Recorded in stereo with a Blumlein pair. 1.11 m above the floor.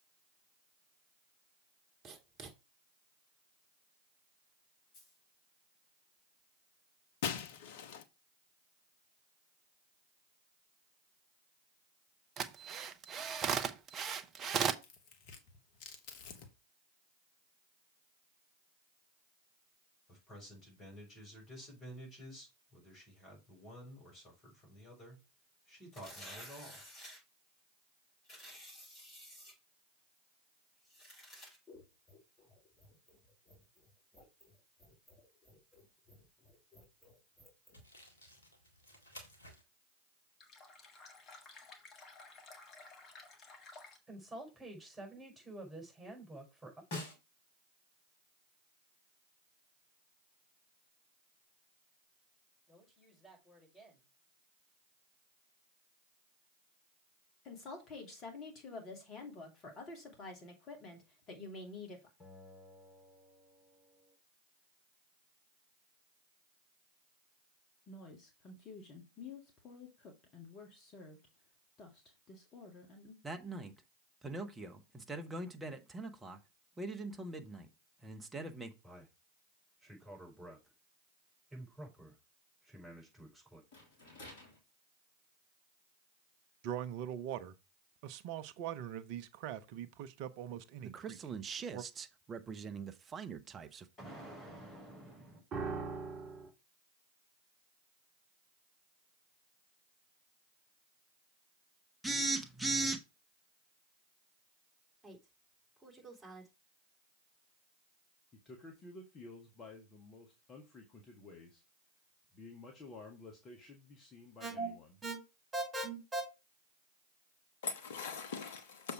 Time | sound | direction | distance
2.0 | writing | 20° right | 1.8 m
4.9 | a dropped coin | 35° left | 3 m
7.2 | breaking glass | 50° left | 0.8 m
12.4 | a drill | 25° right | 0.8 m
14.8 | tearing paper | 45° left | 1.3 m
20.1 | a man speaking | 30° left | 5.5 m
25.9 | tearing paper | 25° left | 6 m
31.7 | scissors | 10° left | 3 m
37.7 | sawing | 70° left | 2.5 m
40.4 | a running tap | 30° left | 1.6 m
44.1 | a woman speaking | 5° right | 5 m
46.9 | a snare drum | 50° left | 3.5 m
52.7 | a woman speaking | 10° left | 5.5 m
57.5 | a woman speaking | 30° left | 3 m
62.2 | a guitar | 25° left | 6.5 m
67.9 | a woman speaking | 30° left | 1.8 m
73.2 | a man speaking | 10° right | 1.3 m
78.8 | a man speaking | straight ahead | 5 m
83.7 | a rattle | 55° left | 3 m
86.6 | a man speaking | 45° right | 0.8 m
90.8 | a man speaking | 20° right | 0.8 m
94.0 | an explosion | 25° left | 5.5 m
95.5 | a piano | 25° right | 2.5 m
102.0 | a phone buzzing | 5° right | 1.0 m
105.0 | a woman speaking | 5° right | 3 m
108.3 | a man speaking | 25° left | 1.5 m
114.4 | an alarm | 5° right | 5.5 m
117.6 | dishes clattering | 55° left | 1.1 m